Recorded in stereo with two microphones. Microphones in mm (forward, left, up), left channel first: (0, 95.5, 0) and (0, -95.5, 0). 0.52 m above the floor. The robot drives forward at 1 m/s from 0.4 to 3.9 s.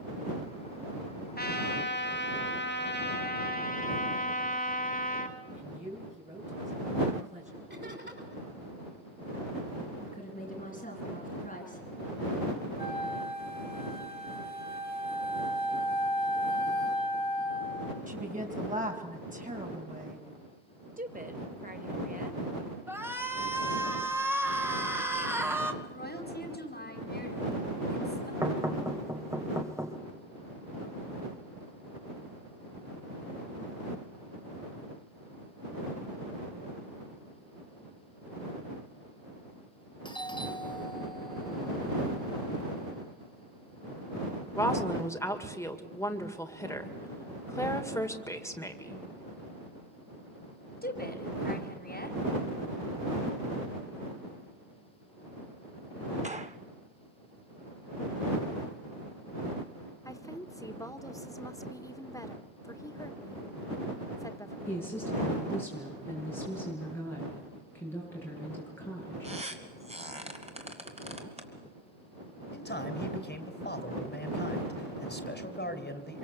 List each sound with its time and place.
1.4 s a trumpet: 60° left (ahead or behind), 2 m; by 5.4 s 50° left (ahead or behind), 2.5 m
5.5 s a man speaking: 40° right (ahead or behind), 8.5 m
7.7 s laughter: 80° right, 5.5 m
10.0 s a woman speaking: 45° left (ahead or behind), 6 m
12.8 s a flute: 55° left (ahead or behind), 8 m
18.1 s a woman speaking: 45° right (ahead or behind), 4 m
21.0 s a woman speaking: 50° right (ahead or behind), 2 m
22.9 s a shout: 15° right (ahead or behind), 2.5 m
25.8 s a woman speaking: 60° left (ahead or behind), 4.5 m
28.4 s knocking: 15° right (ahead or behind), 2.5 m
40.0 s a doorbell: 25° left (ahead or behind), 1.7 m
44.6 s a woman speaking: 15° left (ahead or behind), 2 m
50.8 s a woman speaking: 60° left (ahead or behind), 3 m
56.2 s a gunshot: 40° right (ahead or behind), 0.9 m
60.0 s a woman speaking: 20° left (ahead or behind), 1.2 m
64.7 s a woman speaking: 10° left (ahead or behind), 9 m
69.2 s a squeak: 35° right (ahead or behind), 2 m
72.5 s a man speaking: 75° left (ahead or behind), 3 m